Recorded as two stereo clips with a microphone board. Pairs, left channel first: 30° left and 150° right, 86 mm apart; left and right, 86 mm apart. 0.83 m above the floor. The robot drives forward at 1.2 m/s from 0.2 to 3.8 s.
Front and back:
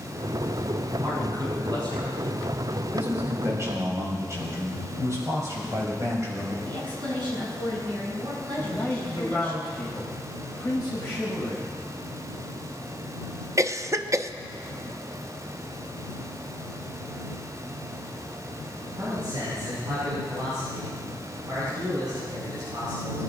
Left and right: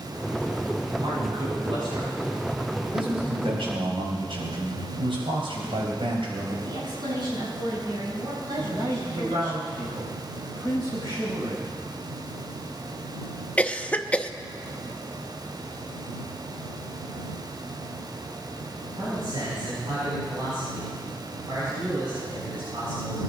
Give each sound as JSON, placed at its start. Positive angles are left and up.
{"t": 1.0, "sound": "a man speaking", "azimuth_deg": -110, "distance_m": 8.5}
{"t": 2.9, "sound": "a man speaking", "azimuth_deg": -85, "distance_m": 4.5}
{"t": 6.6, "sound": "a woman speaking", "azimuth_deg": -125, "distance_m": 6.5}
{"t": 8.6, "sound": "a man speaking", "azimuth_deg": -65, "distance_m": 4.5}
{"t": 13.6, "sound": "a cough", "azimuth_deg": 165, "distance_m": 0.8}
{"t": 18.9, "sound": "a man speaking", "azimuth_deg": -125, "distance_m": 7.0}